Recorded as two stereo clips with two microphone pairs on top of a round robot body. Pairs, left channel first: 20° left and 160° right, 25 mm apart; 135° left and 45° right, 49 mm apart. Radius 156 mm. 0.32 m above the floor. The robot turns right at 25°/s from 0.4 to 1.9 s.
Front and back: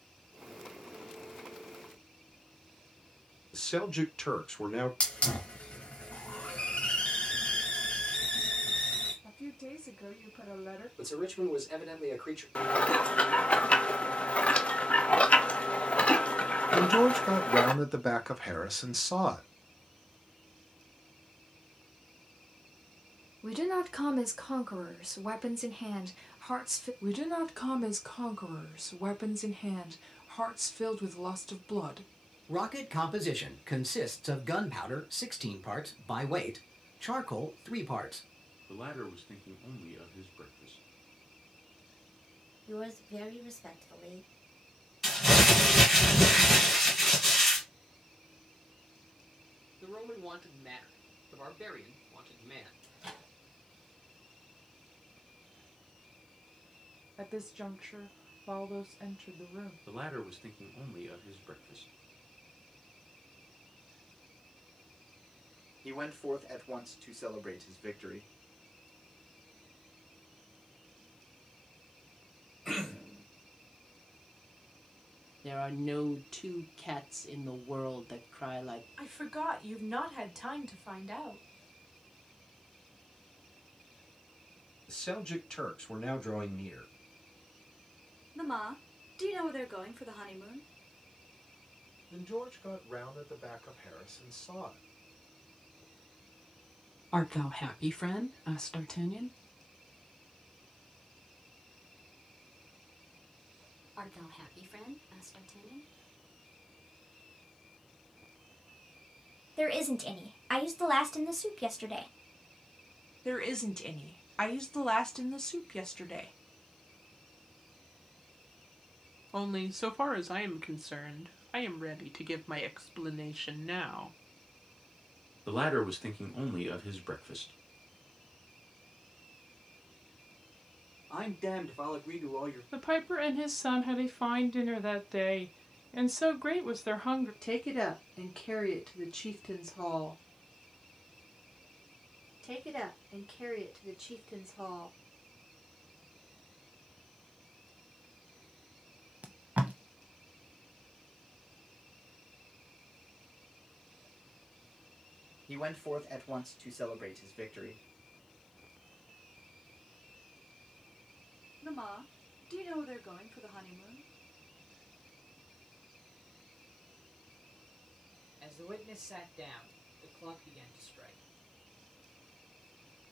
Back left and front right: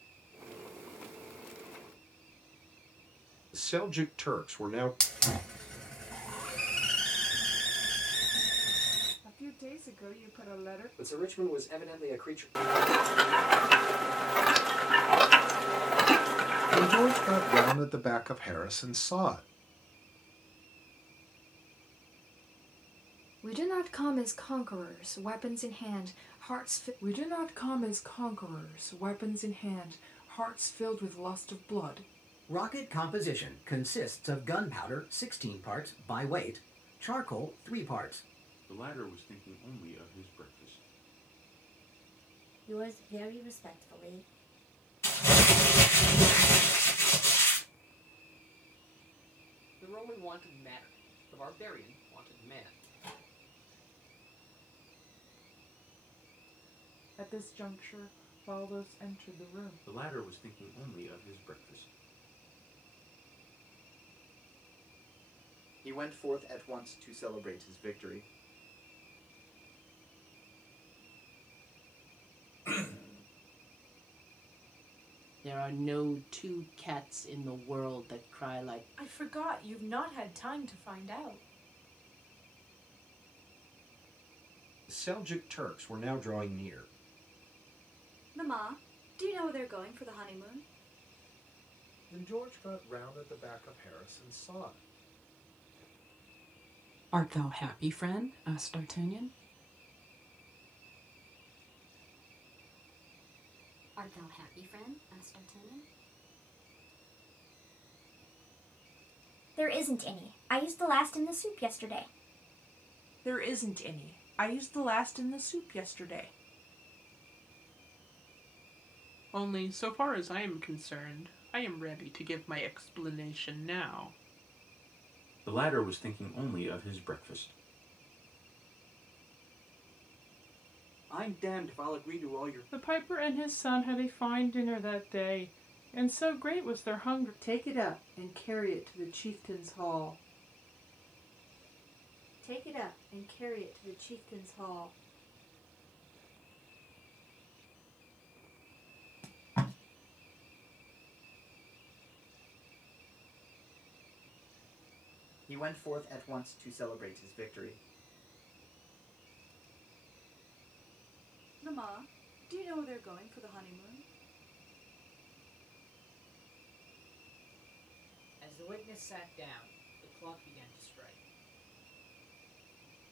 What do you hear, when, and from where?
3.5 s a man speaking: 50° right, 1.0 m
5.0 s a hiss: 55° left, 0.7 m
9.2 s a woman speaking: 75° left, 1.2 m
11.0 s a man speaking: 115° left, 1.8 m
12.6 s dishes clattering: 15° left, 0.6 m
16.7 s a man speaking: 130° right, 0.9 m
23.4 s a woman speaking: 135° right, 1.1 m
27.0 s a woman speaking: 165° left, 1.0 m
32.5 s a man speaking: 125° left, 1.1 m
38.7 s a man speaking: 95° left, 1.0 m
42.7 s a woman speaking: 105° left, 1.8 m
45.0 s crumpling: 110° left, 1.7 m
49.8 s a man speaking: 165° left, 1.8 m
52.8 s a microwave: 170° right, 1.7 m
57.2 s a woman speaking: straight behind, 0.9 m
59.9 s a man speaking: 160° left, 1.2 m
65.8 s a man speaking: 130° right, 1.4 m
72.7 s throat clearing: 115° left, 2 m
75.4 s a woman speaking: 85° right, 0.9 m
79.0 s a woman speaking: 105° right, 1.5 m
84.9 s a man speaking: 25° right, 1.6 m
88.3 s a woman speaking: 90° right, 1.1 m
92.1 s a man speaking: 95° left, 1.5 m
97.1 s a woman speaking: 45° right, 1.2 m
104.0 s a woman speaking: 90° right, 1.3 m
109.6 s a woman speaking: 145° left, 1.3 m
113.2 s a woman speaking: 90° left, 1.1 m
119.3 s a woman speaking: 125° right, 0.9 m
125.5 s a man speaking: 130° left, 1.5 m
131.1 s a man speaking: 55° left, 1.4 m
132.7 s a woman speaking: 165° left, 0.9 m
137.4 s a woman speaking: 90° left, 1.1 m
142.4 s a woman speaking: 165° left, 1.8 m
149.2 s tape being pulled: straight behind, 0.6 m
155.5 s a man speaking: 120° left, 1.6 m
161.6 s a woman speaking: 40° right, 1.0 m
168.4 s a man speaking: 165° right, 1.5 m